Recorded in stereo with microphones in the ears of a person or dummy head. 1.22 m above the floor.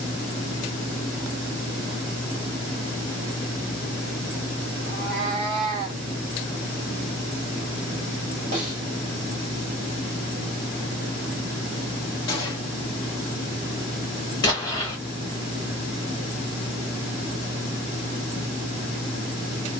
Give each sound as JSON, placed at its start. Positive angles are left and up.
{"t": 4.9, "sound": "a cat meowing", "side_deg": -40, "distance_m": 0.9}
{"t": 8.5, "sound": "a snare drum", "side_deg": -45, "distance_m": 1.8}
{"t": 12.3, "sound": "a gunshot", "side_deg": 20, "distance_m": 1.1}
{"t": 14.4, "sound": "an explosion", "side_deg": 20, "distance_m": 1.9}